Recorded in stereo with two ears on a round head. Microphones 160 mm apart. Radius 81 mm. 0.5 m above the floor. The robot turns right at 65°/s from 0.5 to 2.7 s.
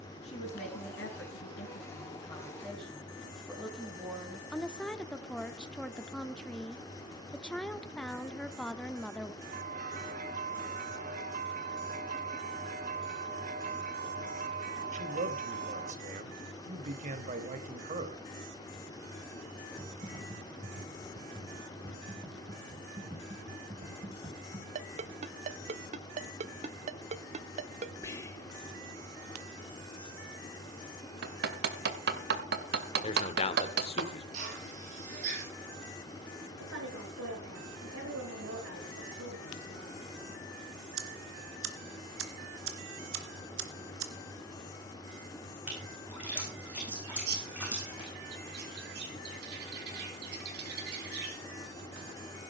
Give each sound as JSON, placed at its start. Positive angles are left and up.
{"t": 0.2, "sound": "a woman speaking", "azimuth_deg": 40, "distance_m": 5.0}
{"t": 4.5, "sound": "a woman speaking", "side_deg": 5, "distance_m": 1.1}
{"t": 9.4, "sound": "a bell", "side_deg": -50, "distance_m": 1.7}
{"t": 14.9, "sound": "a man speaking", "side_deg": -45, "distance_m": 2.5}
{"t": 19.8, "sound": "typing on a keyboard", "side_deg": -20, "distance_m": 3.0}
{"t": 24.8, "sound": "a ringtone", "side_deg": -40, "distance_m": 0.8}
{"t": 28.0, "sound": "whispering", "side_deg": 15, "distance_m": 2.0}
{"t": 31.2, "sound": "hammering", "side_deg": -65, "distance_m": 2.0}
{"t": 33.0, "sound": "a man speaking", "side_deg": 35, "distance_m": 1.7}
{"t": 34.3, "sound": "a drill", "side_deg": -45, "distance_m": 8.0}
{"t": 36.6, "sound": "a woman speaking", "side_deg": -80, "distance_m": 8.0}
{"t": 41.0, "sound": "ticking", "side_deg": -80, "distance_m": 2.5}
{"t": 45.7, "sound": "a splash", "side_deg": -5, "distance_m": 5.5}
{"t": 47.0, "sound": "a bird", "side_deg": -70, "distance_m": 4.5}